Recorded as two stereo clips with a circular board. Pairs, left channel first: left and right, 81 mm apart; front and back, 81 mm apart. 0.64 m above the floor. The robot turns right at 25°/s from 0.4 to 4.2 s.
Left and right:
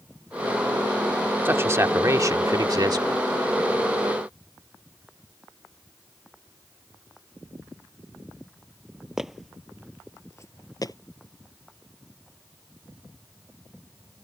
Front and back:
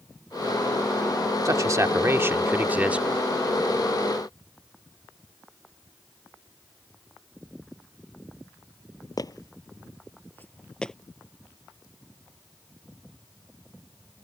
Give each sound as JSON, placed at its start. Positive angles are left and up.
{"t": 1.4, "sound": "a man speaking", "azimuth_deg": -150}
{"t": 9.2, "sound": "footsteps", "azimuth_deg": -10}